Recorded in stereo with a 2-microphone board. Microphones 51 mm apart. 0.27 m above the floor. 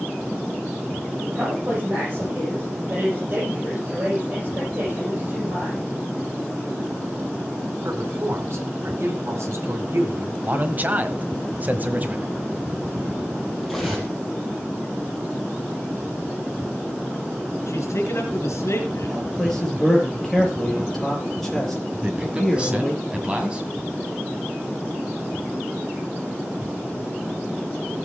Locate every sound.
1.3 s a man speaking: 40° right (ahead or behind), 7.5 m
7.8 s a man speaking: 60° right (ahead or behind), 3 m
10.4 s a man speaking: 35° right (ahead or behind), 1.4 m
13.6 s cutlery clinking: centre (ahead or behind), 4 m
17.7 s a man speaking: 70° left (ahead or behind), 3 m
19.1 s a man speaking: 5° left (ahead or behind), 7 m
21.9 s a man speaking: 20° right (ahead or behind), 2.5 m